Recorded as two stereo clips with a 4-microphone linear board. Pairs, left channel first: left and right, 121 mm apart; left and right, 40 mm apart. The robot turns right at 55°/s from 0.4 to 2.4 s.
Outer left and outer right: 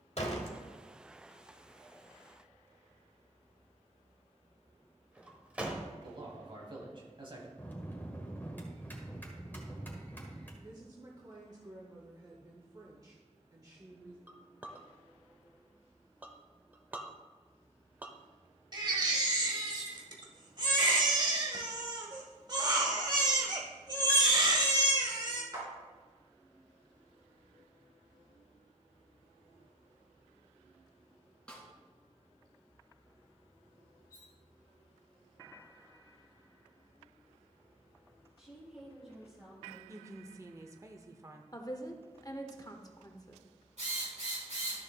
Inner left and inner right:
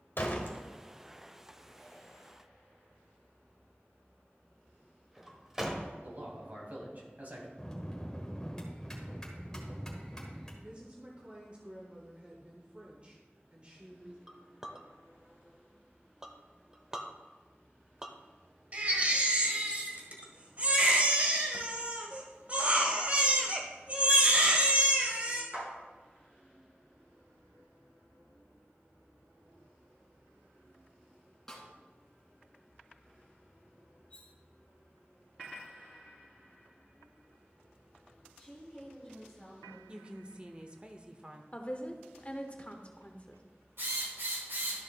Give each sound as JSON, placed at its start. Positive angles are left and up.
{"t": 0.2, "sound": "a door slam", "side_deg": 60, "distance_m": 1.3}
{"t": 6.0, "sound": "a man speaking", "side_deg": -45, "distance_m": 2.5}
{"t": 7.6, "sound": "a bell", "side_deg": 15, "distance_m": 1.6}
{"t": 10.6, "sound": "a woman speaking", "side_deg": -30, "distance_m": 1.1}
{"t": 14.3, "sound": "a clink", "side_deg": -15, "distance_m": 0.7}
{"t": 18.7, "sound": "a baby crying", "side_deg": -35, "distance_m": 1.3}
{"t": 25.5, "sound": "a clap", "side_deg": -40, "distance_m": 4.0}
{"t": 31.5, "sound": "a snare drum", "side_deg": 10, "distance_m": 2.5}
{"t": 34.1, "sound": "cutlery clinking", "side_deg": 30, "distance_m": 2.5}
{"t": 38.4, "sound": "a woman speaking", "side_deg": 0, "distance_m": 2.0}
{"t": 39.9, "sound": "a woman speaking", "side_deg": -25, "distance_m": 0.8}
{"t": 41.5, "sound": "a woman speaking", "side_deg": 30, "distance_m": 0.9}
{"t": 43.8, "sound": "a drill", "side_deg": -70, "distance_m": 3.5}